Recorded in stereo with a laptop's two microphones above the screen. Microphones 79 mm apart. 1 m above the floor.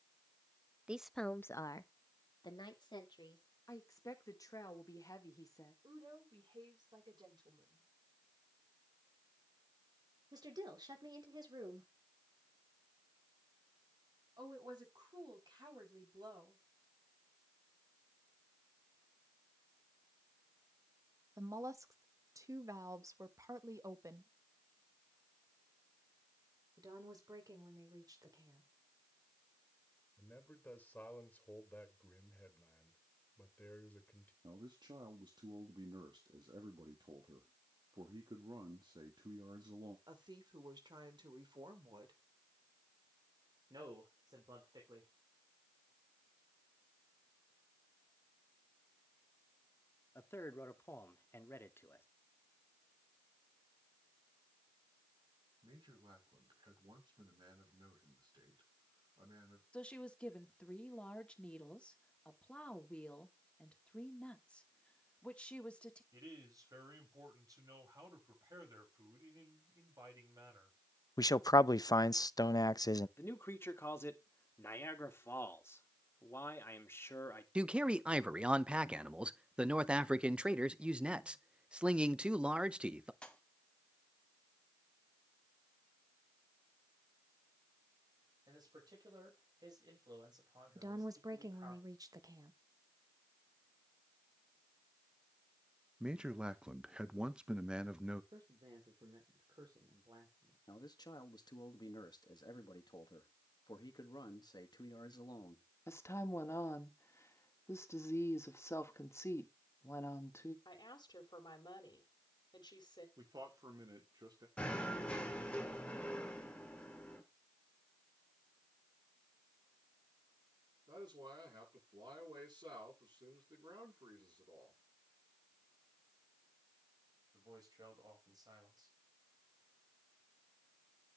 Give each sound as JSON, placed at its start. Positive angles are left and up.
{"t": 0.9, "sound": "a woman speaking", "side_deg": -15, "distance_m": 0.8}
{"t": 3.7, "sound": "a woman speaking", "side_deg": 50, "distance_m": 1.6}
{"t": 5.8, "sound": "a woman speaking", "side_deg": -80, "distance_m": 9.0}
{"t": 10.3, "sound": "a woman speaking", "side_deg": -65, "distance_m": 3.5}
{"t": 14.4, "sound": "a woman speaking", "side_deg": -70, "distance_m": 7.5}
{"t": 21.4, "sound": "a woman speaking", "side_deg": -45, "distance_m": 1.4}
{"t": 26.8, "sound": "a woman speaking", "side_deg": -55, "distance_m": 2.5}
{"t": 30.2, "sound": "a man speaking", "side_deg": 20, "distance_m": 3.0}
{"t": 34.4, "sound": "a man speaking", "side_deg": -75, "distance_m": 1.6}
{"t": 40.1, "sound": "a woman speaking", "side_deg": -80, "distance_m": 2.5}
{"t": 43.7, "sound": "a man speaking", "side_deg": -70, "distance_m": 3.0}
{"t": 50.1, "sound": "a man speaking", "side_deg": 35, "distance_m": 1.8}
{"t": 55.6, "sound": "a man speaking", "side_deg": -85, "distance_m": 8.0}
{"t": 59.7, "sound": "a woman speaking", "side_deg": 15, "distance_m": 2.5}
{"t": 66.1, "sound": "a man speaking", "side_deg": -55, "distance_m": 6.0}
{"t": 71.2, "sound": "a man speaking", "side_deg": 55, "distance_m": 0.6}
{"t": 73.2, "sound": "a man speaking", "side_deg": 35, "distance_m": 2.5}
{"t": 77.5, "sound": "a man speaking", "side_deg": -15, "distance_m": 0.8}
{"t": 83.2, "sound": "a pop", "side_deg": 15, "distance_m": 1.9}
{"t": 88.5, "sound": "a man speaking", "side_deg": -65, "distance_m": 5.5}
{"t": 90.8, "sound": "a woman speaking", "side_deg": -55, "distance_m": 1.1}
{"t": 96.0, "sound": "a man speaking", "side_deg": -10, "distance_m": 0.9}
{"t": 98.3, "sound": "a man speaking", "side_deg": -70, "distance_m": 3.0}
{"t": 100.7, "sound": "a man speaking", "side_deg": 65, "distance_m": 1.8}
{"t": 105.9, "sound": "a woman speaking", "side_deg": 35, "distance_m": 2.5}
{"t": 110.7, "sound": "a woman speaking", "side_deg": 80, "distance_m": 3.0}
{"t": 113.2, "sound": "a man speaking", "side_deg": -60, "distance_m": 3.0}
{"t": 114.6, "sound": "knocking", "side_deg": 15, "distance_m": 1.7}
{"t": 120.9, "sound": "a man speaking", "side_deg": -80, "distance_m": 8.5}
{"t": 127.3, "sound": "a man speaking", "side_deg": -60, "distance_m": 5.0}